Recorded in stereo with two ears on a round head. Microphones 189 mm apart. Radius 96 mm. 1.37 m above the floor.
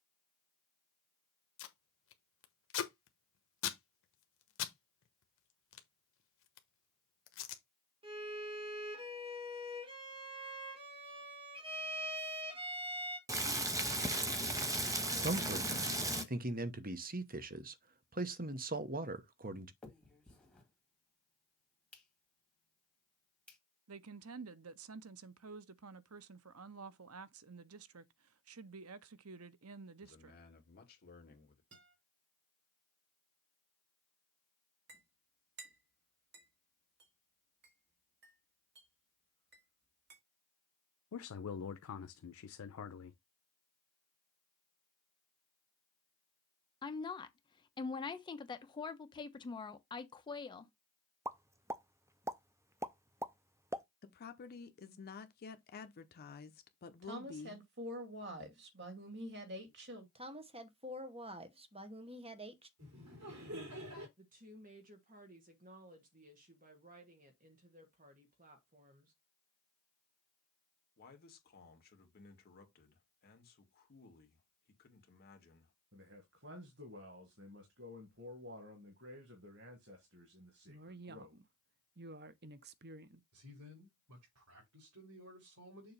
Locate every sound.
1.6 s tape being pulled: 70° left (ahead or behind), 1.1 m
8.0 s a violin: 25° right (ahead or behind), 1.7 m
13.3 s boiling: 15° right (ahead or behind), 0.7 m
15.2 s a man speaking: 45° right (ahead or behind), 0.8 m
19.8 s a finger snap: 5° left (ahead or behind), 2 m
23.9 s a woman speaking: 75° right (ahead or behind), 0.6 m
30.0 s a man speaking: 50° left (ahead or behind), 2 m
31.7 s a guitar: 55° right (ahead or behind), 2.5 m
34.9 s a clink: 55° right (ahead or behind), 1.8 m
41.1 s a man speaking: 75° left (ahead or behind), 0.7 m
46.8 s a woman speaking: 20° left (ahead or behind), 1.0 m
51.2 s a pop: 15° right (ahead or behind), 0.5 m
54.0 s a woman speaking: 50° left (ahead or behind), 1.0 m
57.0 s a woman speaking: 60° right (ahead or behind), 2.5 m
60.1 s a woman speaking: 30° right (ahead or behind), 1.1 m
62.8 s laughter: 85° right, 4 m
64.2 s a woman speaking: 40° right (ahead or behind), 1.3 m
71.0 s a man speaking: 50° left (ahead or behind), 2.0 m
75.9 s a man speaking: 55° right (ahead or behind), 1.5 m
80.7 s a woman speaking: 50° right (ahead or behind), 0.7 m
83.3 s a man speaking: 75° right (ahead or behind), 3 m